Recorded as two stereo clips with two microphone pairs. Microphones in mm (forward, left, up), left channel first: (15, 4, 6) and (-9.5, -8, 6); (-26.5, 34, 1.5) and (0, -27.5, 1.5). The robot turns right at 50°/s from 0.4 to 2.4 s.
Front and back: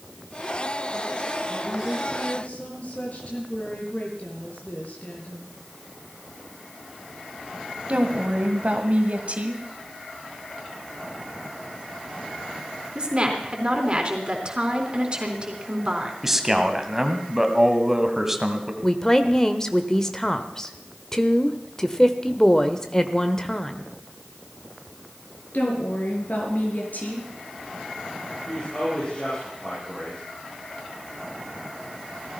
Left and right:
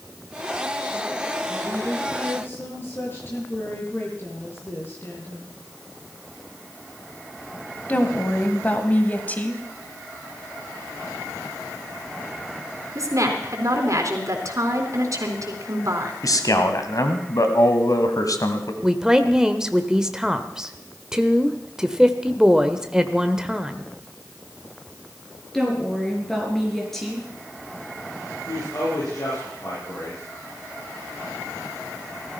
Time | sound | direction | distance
1.5 | a woman speaking | 10° left | 6 m
7.9 | a woman speaking | 175° left | 1.9 m
12.9 | a woman speaking | 100° right | 4 m
16.2 | a man speaking | 130° left | 2.0 m
18.8 | a woman speaking | straight ahead | 1.1 m
25.5 | a woman speaking | 25° left | 5.5 m
28.5 | a woman speaking | 85° left | 8 m